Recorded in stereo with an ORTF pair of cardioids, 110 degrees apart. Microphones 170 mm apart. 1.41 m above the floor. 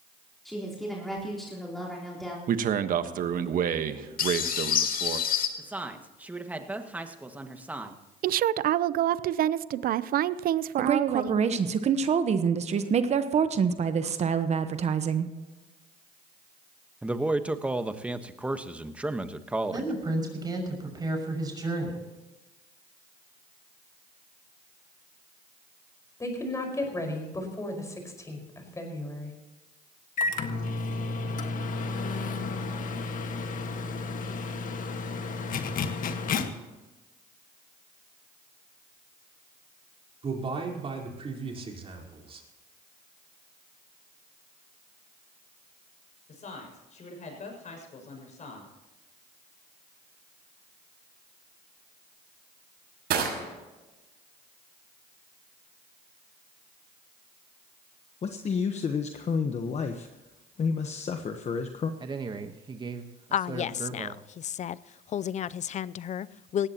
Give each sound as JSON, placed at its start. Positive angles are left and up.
{"t": 0.5, "sound": "a woman speaking", "azimuth_deg": 0, "distance_m": 3.5}
{"t": 2.5, "sound": "a man speaking", "azimuth_deg": -55, "distance_m": 1.4}
{"t": 4.2, "sound": "a bird", "azimuth_deg": 60, "distance_m": 2.0}
{"t": 5.6, "sound": "a woman speaking", "azimuth_deg": -10, "distance_m": 1.8}
{"t": 8.2, "sound": "a woman speaking", "azimuth_deg": -60, "distance_m": 0.6}
{"t": 10.8, "sound": "a woman speaking", "azimuth_deg": -45, "distance_m": 1.1}
{"t": 17.0, "sound": "a man speaking", "azimuth_deg": -10, "distance_m": 1.3}
{"t": 19.7, "sound": "a woman speaking", "azimuth_deg": -25, "distance_m": 6.0}
{"t": 26.2, "sound": "a woman speaking", "azimuth_deg": 15, "distance_m": 5.0}
{"t": 30.2, "sound": "a microwave", "azimuth_deg": 50, "distance_m": 1.6}
{"t": 35.5, "sound": "a zipper", "azimuth_deg": 55, "distance_m": 1.4}
{"t": 40.2, "sound": "a man speaking", "azimuth_deg": -35, "distance_m": 4.0}
{"t": 46.3, "sound": "a woman speaking", "azimuth_deg": 45, "distance_m": 6.5}
{"t": 53.1, "sound": "crushing", "azimuth_deg": -70, "distance_m": 5.5}
{"t": 58.2, "sound": "a man speaking", "azimuth_deg": 40, "distance_m": 1.2}
{"t": 62.0, "sound": "a man speaking", "azimuth_deg": -30, "distance_m": 1.2}
{"t": 63.3, "sound": "a woman speaking", "azimuth_deg": 45, "distance_m": 0.5}